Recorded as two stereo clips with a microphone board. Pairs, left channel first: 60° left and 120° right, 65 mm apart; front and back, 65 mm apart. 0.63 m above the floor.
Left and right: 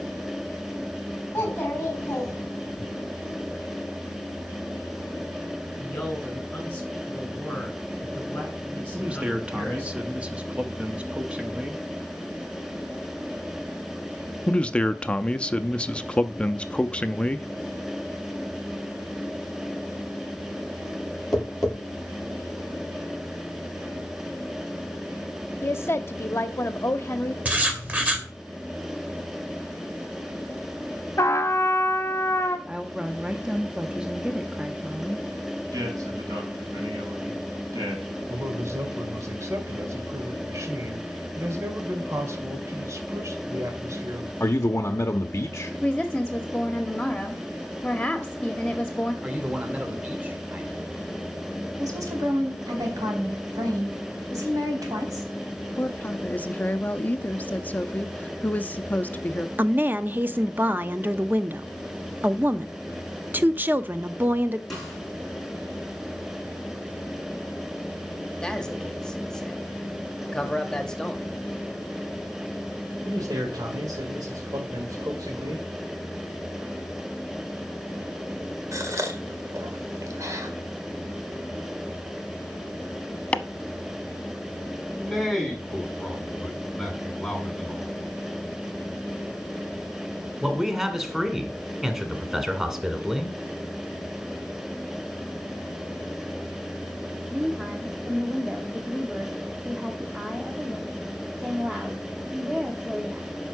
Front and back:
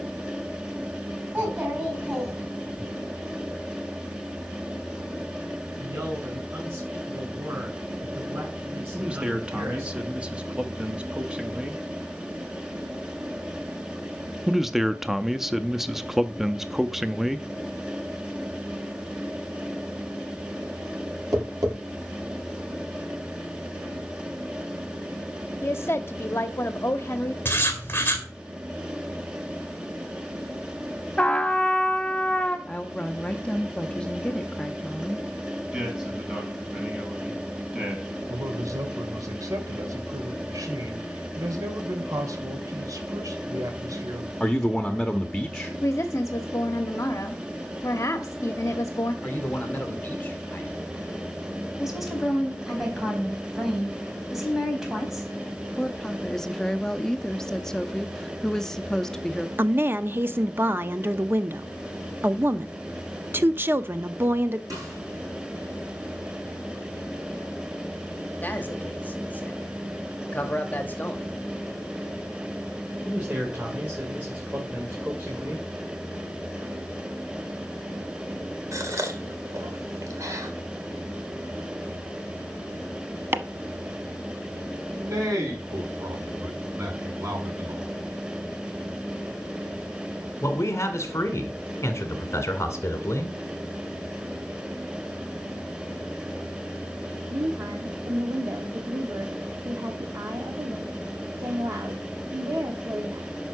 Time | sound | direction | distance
1.3 | a child speaking | 115° left | 3.5 m
5.8 | a man speaking | 130° left | 6 m
8.9 | a man speaking | 145° right | 0.9 m
14.5 | a man speaking | 100° left | 0.6 m
21.3 | tapping | 145° left | 5 m
25.6 | a woman speaking | 30° left | 0.8 m
27.4 | writing | 55° right | 2 m
31.2 | a trumpet | 70° left | 1.1 m
32.7 | a woman speaking | 55° right | 0.8 m
35.7 | a man speaking | 100° right | 5 m
38.3 | a man speaking | 160° right | 2.5 m
44.4 | a man speaking | 75° left | 0.9 m
45.8 | a woman speaking | 15° right | 1.1 m
49.2 | a man speaking | 55° right | 2 m
51.8 | a woman speaking | 95° right | 4 m
55.8 | a woman speaking | 70° left | 0.6 m
59.6 | a woman speaking | 155° right | 0.6 m
64.7 | a snare drum | 150° left | 5.5 m
68.4 | a man speaking | 5° right | 1.2 m
73.0 | a man speaking | 110° right | 2 m
78.7 | a gasp | 150° right | 1.9 m
83.3 | chopping | 130° left | 0.8 m
85.0 | a man speaking | 150° left | 6.5 m
90.4 | a man speaking | 40° right | 2 m
97.3 | a woman speaking | 170° left | 1.1 m